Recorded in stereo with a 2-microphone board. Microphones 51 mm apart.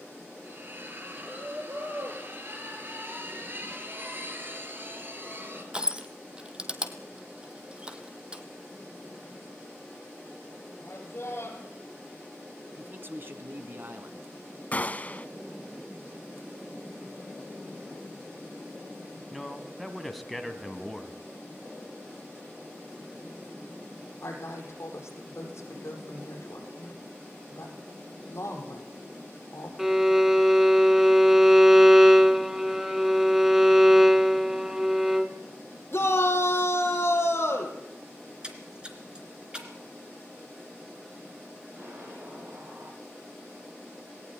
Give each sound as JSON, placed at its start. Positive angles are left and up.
{"t": 0.4, "sound": "a splash", "side_deg": -45, "distance_m": 3.5}
{"t": 5.7, "sound": "crushing", "side_deg": -20, "distance_m": 1.5}
{"t": 10.8, "sound": "a man speaking", "side_deg": 45, "distance_m": 4.0}
{"t": 12.8, "sound": "a man speaking", "side_deg": -50, "distance_m": 1.8}
{"t": 14.7, "sound": "a gunshot", "side_deg": 35, "distance_m": 0.7}
{"t": 19.3, "sound": "a man speaking", "side_deg": 0, "distance_m": 1.6}
{"t": 24.2, "sound": "a woman speaking", "side_deg": 65, "distance_m": 6.5}
{"t": 29.8, "sound": "a violin", "side_deg": -10, "distance_m": 1.1}
{"t": 35.9, "sound": "a shout", "side_deg": 50, "distance_m": 5.5}
{"t": 38.4, "sound": "a splash", "side_deg": -20, "distance_m": 2.5}
{"t": 41.8, "sound": "an explosion", "side_deg": -55, "distance_m": 6.0}